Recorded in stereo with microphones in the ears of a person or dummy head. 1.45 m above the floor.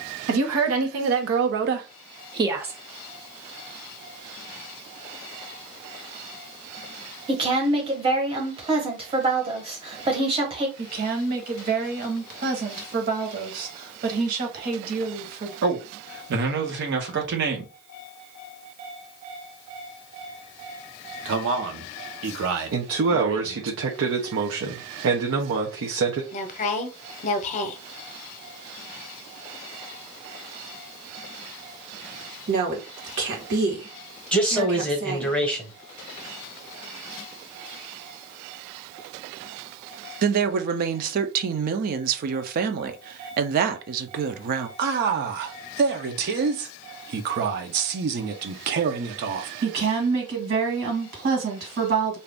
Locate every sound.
0.3 s a woman speaking: 80° right, 1.3 m; by 2.8 s 10° right (ahead or behind), 0.7 m
7.3 s a woman speaking: 25° right (ahead or behind), 1.3 m
10.8 s a woman speaking: 55° right (ahead or behind), 1.4 m
15.6 s a man speaking: 60° right (ahead or behind), 1.2 m
21.2 s a man speaking: 75° right (ahead or behind), 1.1 m
22.7 s a man speaking: 75° right (ahead or behind), 0.8 m
26.3 s a woman speaking: 40° left (ahead or behind), 0.8 m
32.5 s a woman speaking: 60° right (ahead or behind), 1.6 m
34.3 s a man speaking: 10° left (ahead or behind), 1.3 m
40.2 s a woman speaking: 50° right (ahead or behind), 0.7 m
44.8 s a man speaking: 60° right (ahead or behind), 0.8 m
49.6 s a woman speaking: 60° right (ahead or behind), 2 m